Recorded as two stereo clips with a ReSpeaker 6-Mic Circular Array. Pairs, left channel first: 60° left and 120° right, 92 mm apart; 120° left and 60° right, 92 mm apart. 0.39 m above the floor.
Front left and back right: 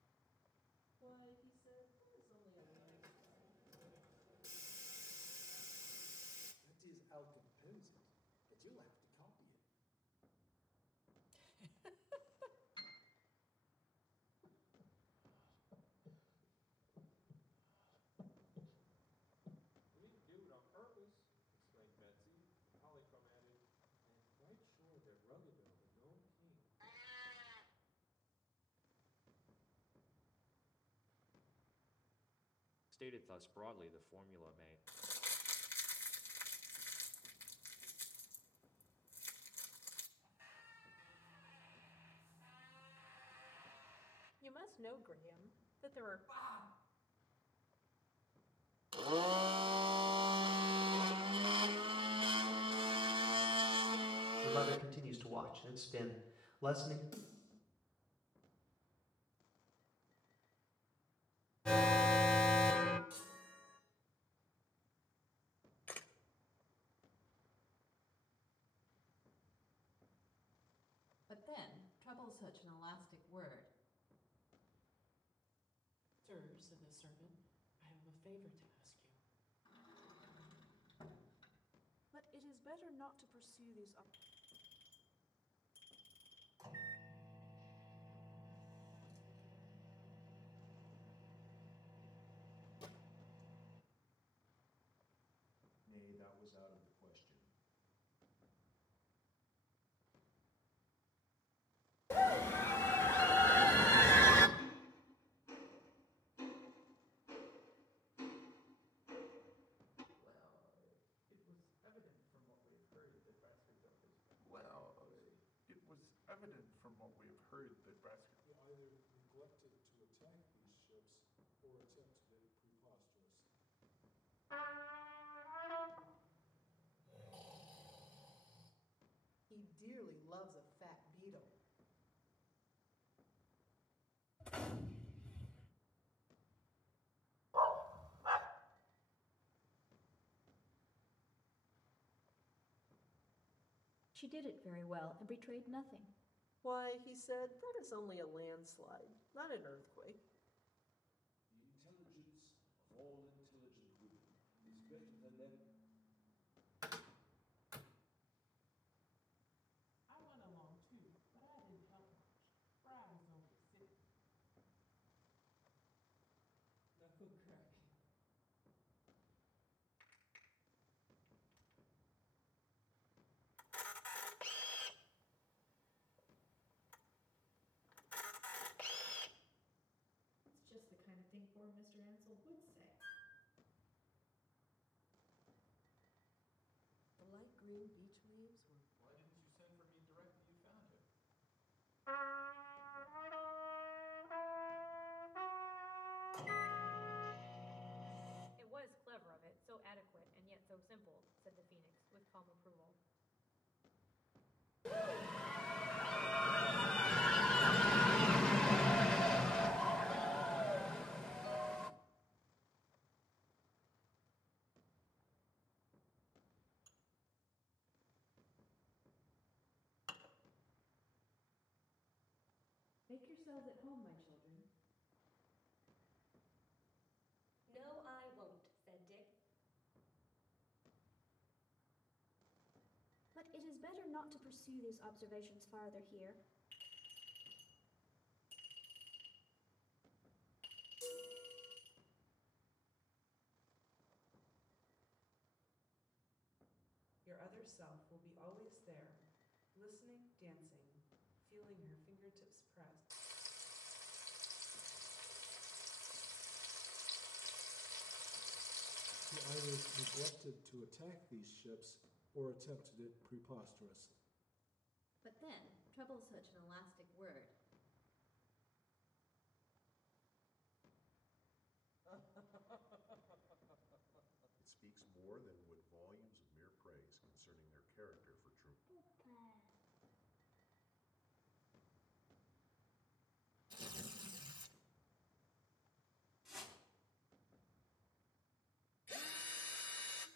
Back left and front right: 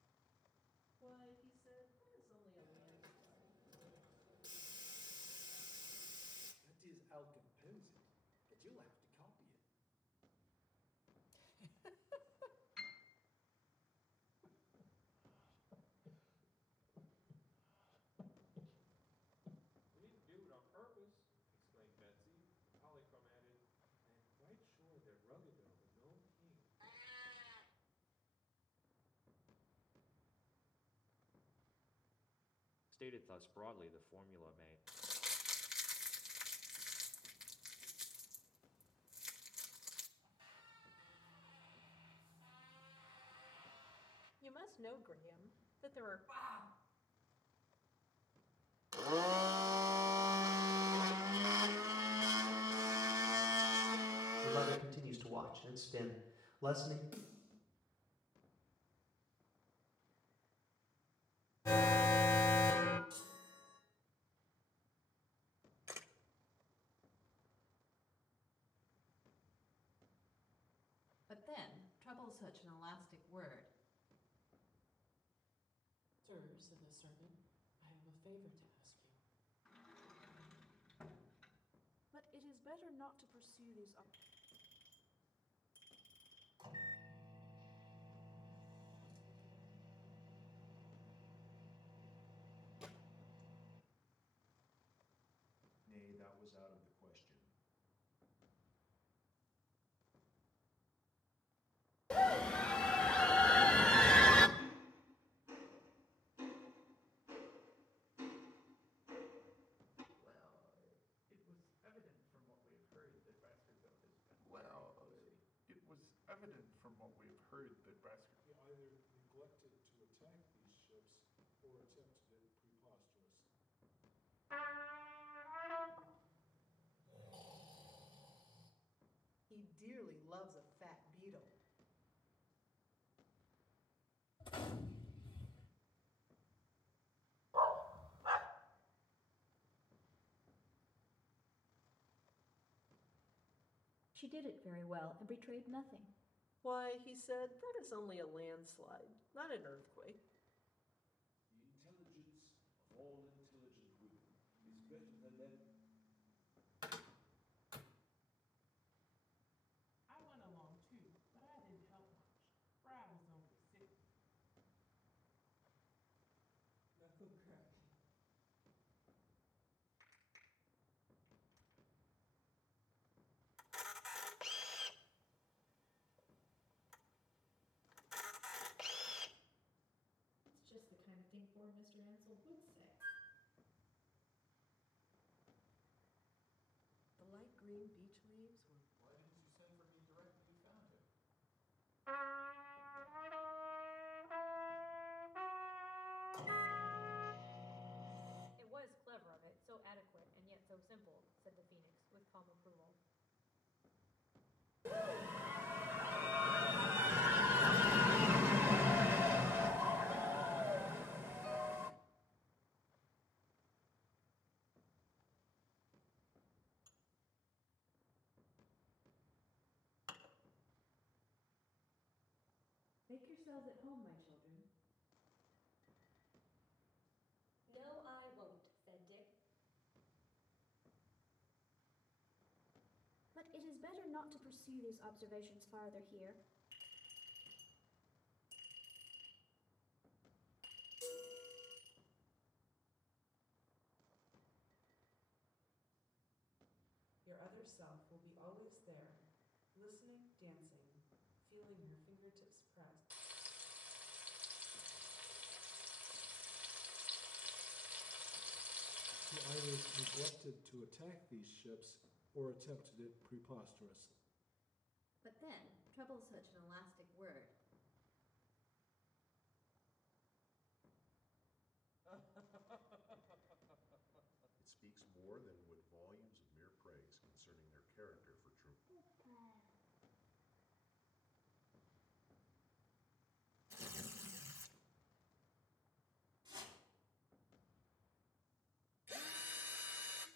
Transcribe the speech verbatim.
Why, he said, that is only a man's life. That is, I'll compose it, but you'll have to copy it. We didn't do it on purpose, explained Betsy. Polychrome added, I am quite sure that Rugabel, the Gnome King, stated thus broadly, the formula may You must know, Graham, that there are wow. Your mother continues to watch, and it's been less than But then, trouble's such an elastic word. Sir, said the servant, I have a favor to ask you. But it is better not to pursue these up. Nay, that was out of the question. Evident from what we have heard that Brasker either neglected to attack these ships or attempted it preposterously. He dearly loves a fat beetle. She did it very well and betrayed nothing. Why, he said, that is only a landslide, not an earthquake. The intelligence of all intelligent women is better than them. I went along too, but I didn't help much. Brad was only six. Knuckle cracking. Just the kind of thing poor Mister Ansel would say. The light green beech leaves were... Why didn't you send for me directly you found him? It was clever of it, so adequate and yet so simple, said the Phoenix, with calm approval. Make yourselves at home, my children. No, I won't, said Dick. But it is better not to pursue these observations farther here. Your other self will be always there, listening, dancing, feeling her fingertips pressed. He either neglected to attack these ships or attempted it preposterously. But then, trouble's such an elastic word. It speaks more than would volumes of mere praise concerning their character for truth.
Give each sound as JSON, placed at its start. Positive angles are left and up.
{"t": 1.0, "sound": "a woman speaking", "azimuth_deg": 25, "distance_m": 3.5}
{"t": 2.6, "sound": "a hiss", "azimuth_deg": -75, "distance_m": 2.5}
{"t": 6.6, "sound": "a man speaking", "azimuth_deg": 15, "distance_m": 6.0}
{"t": 11.3, "sound": "a giggle", "azimuth_deg": 160, "distance_m": 0.9}
{"t": 12.8, "sound": "a piano", "azimuth_deg": 35, "distance_m": 7.5}
{"t": 14.4, "sound": "breathing", "azimuth_deg": 30, "distance_m": 4.0}
{"t": 19.9, "sound": "a man speaking", "azimuth_deg": 15, "distance_m": 5.5}
{"t": 26.8, "sound": "a cat meowing", "azimuth_deg": -80, "distance_m": 0.9}
{"t": 32.9, "sound": "a man speaking", "azimuth_deg": 150, "distance_m": 0.8}
{"t": 34.9, "sound": "crumpling", "azimuth_deg": 20, "distance_m": 1.2}
{"t": 40.2, "sound": "a squeak", "azimuth_deg": -60, "distance_m": 1.2}
{"t": 44.4, "sound": "a woman speaking", "azimuth_deg": 100, "distance_m": 1.0}
{"t": 46.3, "sound": "a shout", "azimuth_deg": 15, "distance_m": 7.5}
{"t": 48.9, "sound": "a blender", "azimuth_deg": -105, "distance_m": 0.7}
{"t": 54.4, "sound": "a man speaking", "azimuth_deg": -45, "distance_m": 2.5}
{"t": 57.1, "sound": "a snare drum", "azimuth_deg": 10, "distance_m": 4.0}
{"t": 61.6, "sound": "an alarm", "azimuth_deg": 135, "distance_m": 1.1}
{"t": 63.1, "sound": "a chime", "azimuth_deg": -45, "distance_m": 4.5}
{"t": 65.9, "sound": "a camera shutter", "azimuth_deg": -10, "distance_m": 0.7}
{"t": 71.3, "sound": "a woman speaking", "azimuth_deg": 40, "distance_m": 1.9}
{"t": 76.2, "sound": "a woman speaking", "azimuth_deg": -40, "distance_m": 6.0}
{"t": 79.7, "sound": "a sliding door", "azimuth_deg": 35, "distance_m": 3.5}
{"t": 82.1, "sound": "a woman speaking", "azimuth_deg": -30, "distance_m": 1.2}
{"t": 84.1, "sound": "a clink", "azimuth_deg": 0, "distance_m": 3.0}
{"t": 86.6, "sound": "a microwave", "azimuth_deg": -70, "distance_m": 1.8}
{"t": 92.8, "sound": "a gunshot", "azimuth_deg": 20, "distance_m": 3.5}
{"t": 95.9, "sound": "a man speaking", "azimuth_deg": 40, "distance_m": 2.5}
{"t": 102.1, "sound": "a scream", "azimuth_deg": 60, "distance_m": 1.5}
{"t": 104.6, "sound": "ticking", "azimuth_deg": 0, "distance_m": 3.5}
{"t": 110.1, "sound": "a man speaking", "azimuth_deg": 25, "distance_m": 6.0}
{"t": 114.4, "sound": "a man speaking", "azimuth_deg": 5, "distance_m": 2.0}
{"t": 118.4, "sound": "a man speaking", "azimuth_deg": 15, "distance_m": 7.5}
{"t": 124.5, "sound": "a trumpet", "azimuth_deg": 10, "distance_m": 5.0}
{"t": 126.0, "sound": "snoring", "azimuth_deg": -45, "distance_m": 5.0}
{"t": 129.5, "sound": "a woman speaking", "azimuth_deg": 20, "distance_m": 3.5}
{"t": 134.4, "sound": "a gunshot", "azimuth_deg": 140, "distance_m": 0.7}
{"t": 137.5, "sound": "a dog barking", "azimuth_deg": -80, "distance_m": 1.0}
{"t": 144.2, "sound": "a woman speaking", "azimuth_deg": -30, "distance_m": 0.9}
{"t": 146.6, "sound": "a woman speaking", "azimuth_deg": 60, "distance_m": 1.1}
{"t": 151.5, "sound": "a man speaking", "azimuth_deg": 0, "distance_m": 6.5}
{"t": 154.5, "sound": "a pop", "azimuth_deg": -35, "distance_m": 7.5}
{"t": 156.8, "sound": "a cupboard door", "azimuth_deg": -80, "distance_m": 1.2}
{"t": 160.1, "sound": "a woman speaking", "azimuth_deg": 25, "distance_m": 8.0}
{"t": 166.9, "sound": "a crack", "azimuth_deg": -10, "distance_m": 7.5}
{"t": 173.6, "sound": "a camera shutter", "azimuth_deg": 20, "distance_m": 1.1}
{"t": 180.4, "sound": "a woman speaking", "azimuth_deg": -55, "distance_m": 8.5}
{"t": 183.0, "sound": "a flute", "azimuth_deg": 5, "distance_m": 4.0}
{"t": 187.2, "sound": "a woman speaking", "azimuth_deg": 45, "distance_m": 1.6}
{"t": 189.0, "sound": "a man speaking", "azimuth_deg": -15, "distance_m": 7.5}
{"t": 192.1, "sound": "a trumpet", "azimuth_deg": 15, "distance_m": 1.3}
{"t": 196.3, "sound": "a microwave", "azimuth_deg": -30, "distance_m": 2.5}
{"t": 198.6, "sound": "a woman speaking", "azimuth_deg": -60, "distance_m": 1.6}
{"t": 204.8, "sound": "a scream", "azimuth_deg": -15, "distance_m": 1.1}
{"t": 211.4, "sound": "a piano", "azimuth_deg": 40, "distance_m": 4.0}
{"t": 216.9, "sound": "dishes clattering", "azimuth_deg": -90, "distance_m": 1.3}
{"t": 223.1, "sound": "a woman speaking", "azimuth_deg": -10, "distance_m": 4.5}
{"t": 227.7, "sound": "a woman speaking", "azimuth_deg": -30, "distance_m": 8.0}
{"t": 233.3, "sound": "a woman speaking", "azimuth_deg": -5, "distance_m": 1.4}
{"t": 236.7, "sound": "a clink", "azimuth_deg": -5, "distance_m": 5.5}
{"t": 241.0, "sound": "a chime", "azimuth_deg": 85, "distance_m": 0.8}
{"t": 247.2, "sound": "a woman speaking", "azimuth_deg": -45, "distance_m": 6.0}
{"t": 253.1, "sound": "frying", "azimuth_deg": -115, "distance_m": 0.9}
{"t": 259.3, "sound": "a man speaking", "azimuth_deg": -115, "distance_m": 1.4}
{"t": 265.2, "sound": "a woman speaking", "azimuth_deg": 0, "distance_m": 5.0}
{"t": 272.1, "sound": "laughter", "azimuth_deg": 20, "distance_m": 1.9}
{"t": 274.6, "sound": "a man speaking", "azimuth_deg": 95, "distance_m": 1.4}
{"t": 278.9, "sound": "a child speaking", "azimuth_deg": -30, "distance_m": 3.0}
{"t": 283.7, "sound": "tearing paper", "azimuth_deg": -110, "distance_m": 1.0}
{"t": 286.4, "sound": "a whoosh", "azimuth_deg": -30, "distance_m": 4.0}
{"t": 289.1, "sound": "a drill", "azimuth_deg": 0, "distance_m": 2.0}